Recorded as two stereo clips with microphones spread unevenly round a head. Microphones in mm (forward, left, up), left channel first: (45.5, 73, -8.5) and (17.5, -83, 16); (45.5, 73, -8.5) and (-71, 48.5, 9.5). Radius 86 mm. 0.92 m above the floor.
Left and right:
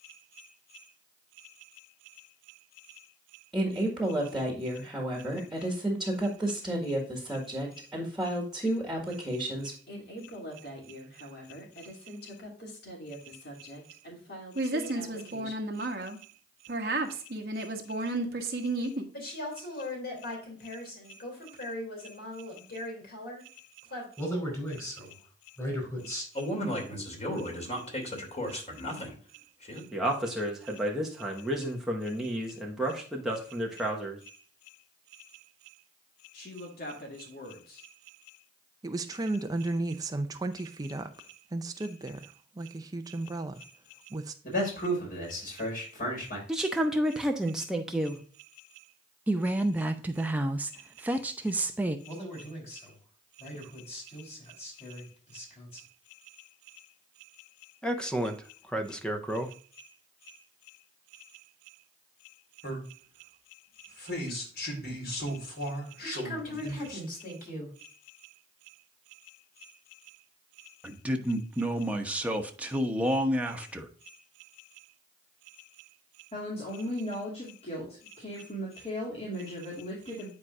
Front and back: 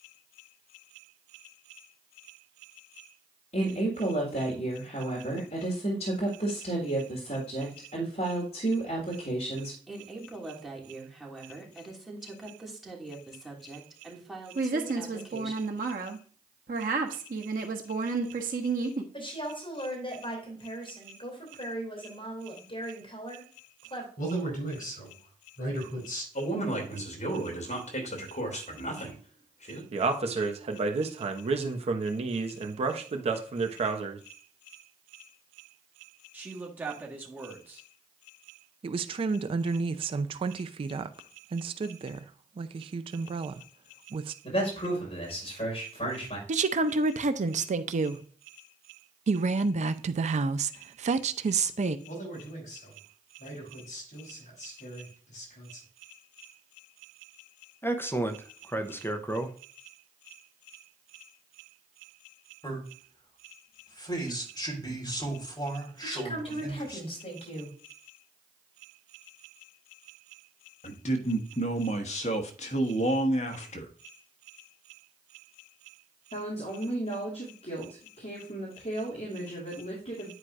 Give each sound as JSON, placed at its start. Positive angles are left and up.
{"t": 3.5, "sound": "a woman speaking", "azimuth_deg": -10, "distance_m": 1.7}
{"t": 9.9, "sound": "a woman speaking", "azimuth_deg": 100, "distance_m": 3.0}
{"t": 14.6, "sound": "a woman speaking", "azimuth_deg": -140, "distance_m": 1.3}
{"t": 19.1, "sound": "a woman speaking", "azimuth_deg": 55, "distance_m": 3.0}
{"t": 24.2, "sound": "a man speaking", "azimuth_deg": 10, "distance_m": 5.0}
{"t": 26.4, "sound": "a man speaking", "azimuth_deg": 30, "distance_m": 3.0}
{"t": 29.9, "sound": "a man speaking", "azimuth_deg": 165, "distance_m": 1.2}
{"t": 36.3, "sound": "a woman speaking", "azimuth_deg": 115, "distance_m": 1.6}
{"t": 38.8, "sound": "a woman speaking", "azimuth_deg": -170, "distance_m": 0.5}
{"t": 44.4, "sound": "a man speaking", "azimuth_deg": 45, "distance_m": 5.0}
{"t": 46.5, "sound": "a woman speaking", "azimuth_deg": 170, "distance_m": 0.7}
{"t": 49.3, "sound": "a woman speaking", "azimuth_deg": 175, "distance_m": 0.6}
{"t": 52.1, "sound": "a man speaking", "azimuth_deg": 30, "distance_m": 5.0}
{"t": 57.8, "sound": "a man speaking", "azimuth_deg": 20, "distance_m": 0.8}
{"t": 62.6, "sound": "a man speaking", "azimuth_deg": 65, "distance_m": 4.0}
{"t": 66.0, "sound": "a woman speaking", "azimuth_deg": 45, "distance_m": 5.5}
{"t": 70.8, "sound": "a man speaking", "azimuth_deg": -15, "distance_m": 1.0}
{"t": 76.3, "sound": "a woman speaking", "azimuth_deg": 35, "distance_m": 2.5}